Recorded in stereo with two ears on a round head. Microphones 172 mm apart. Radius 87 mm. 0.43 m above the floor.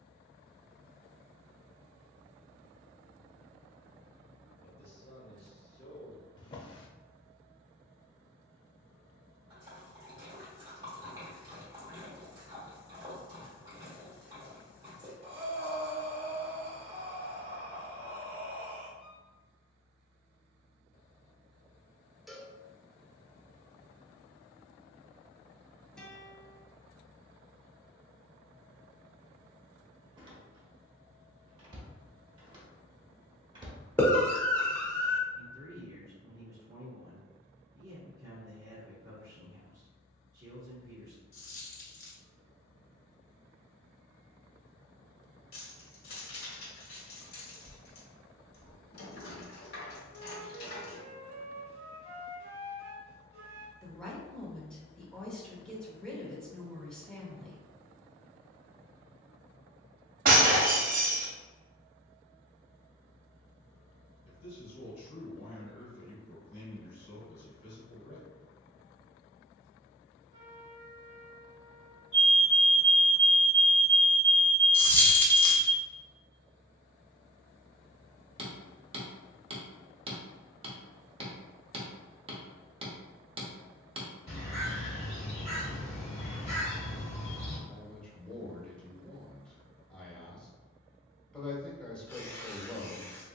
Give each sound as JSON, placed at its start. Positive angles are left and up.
{"t": 4.6, "sound": "a man speaking", "side_deg": 30, "distance_m": 1.1}
{"t": 6.4, "sound": "a drawer", "side_deg": 25, "distance_m": 0.5}
{"t": 9.5, "sound": "a splash", "side_deg": -25, "distance_m": 1.6}
{"t": 15.2, "sound": "breathing", "side_deg": -30, "distance_m": 1.0}
{"t": 19.0, "sound": "a violin", "side_deg": -5, "distance_m": 1.6}
{"t": 22.3, "sound": "a cowbell", "side_deg": 0, "distance_m": 0.6}
{"t": 26.0, "sound": "a guitar", "side_deg": 5, "distance_m": 0.7}
{"t": 30.2, "sound": "a door slam", "side_deg": -25, "distance_m": 0.9}
{"t": 34.0, "sound": "a scream", "side_deg": 10, "distance_m": 0.9}
{"t": 35.4, "sound": "a man speaking", "side_deg": -20, "distance_m": 0.8}
{"t": 41.3, "sound": "a dropped coin", "side_deg": 50, "distance_m": 1.0}
{"t": 45.5, "sound": "keys jangling", "side_deg": 50, "distance_m": 1.2}
{"t": 50.1, "sound": "a flute", "side_deg": -55, "distance_m": 0.8}
{"t": 53.8, "sound": "a woman speaking", "side_deg": 5, "distance_m": 1.0}
{"t": 60.2, "sound": "breaking glass", "side_deg": -45, "distance_m": 0.7}
{"t": 64.2, "sound": "a man speaking", "side_deg": 30, "distance_m": 2.0}
{"t": 70.3, "sound": "a trumpet", "side_deg": -35, "distance_m": 0.8}
{"t": 72.1, "sound": "a fire alarm", "side_deg": 30, "distance_m": 2.0}
{"t": 74.7, "sound": "a dropped coin", "side_deg": 10, "distance_m": 0.7}
{"t": 78.4, "sound": "hammering", "side_deg": -30, "distance_m": 0.8}
{"t": 84.3, "sound": "a bird", "side_deg": 35, "distance_m": 1.8}
{"t": 87.7, "sound": "a man speaking", "side_deg": 5, "distance_m": 1.1}
{"t": 92.1, "sound": "tearing paper", "side_deg": 10, "distance_m": 0.6}